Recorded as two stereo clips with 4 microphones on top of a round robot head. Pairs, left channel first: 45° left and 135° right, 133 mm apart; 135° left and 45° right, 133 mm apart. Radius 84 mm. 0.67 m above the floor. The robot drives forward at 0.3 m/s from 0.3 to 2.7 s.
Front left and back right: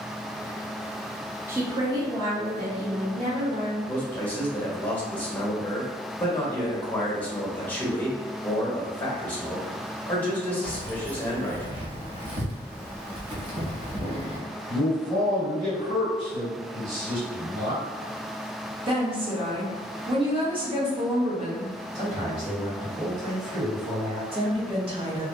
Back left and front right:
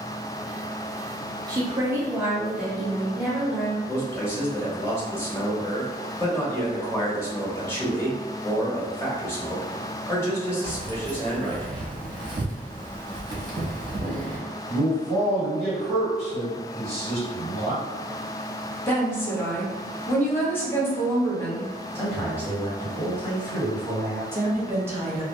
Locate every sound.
1.5 s a woman speaking: 80° right, 0.6 m; by 3.8 s 135° right, 0.7 m
3.9 s a man speaking: 100° left, 1.0 m
10.6 s keys jangling: 95° right, 0.9 m
14.7 s a man speaking: 150° right, 1.9 m
18.9 s a woman speaking: 160° right, 1.0 m
21.9 s a man speaking: 155° right, 1.8 m
24.3 s a woman speaking: 115° right, 1.0 m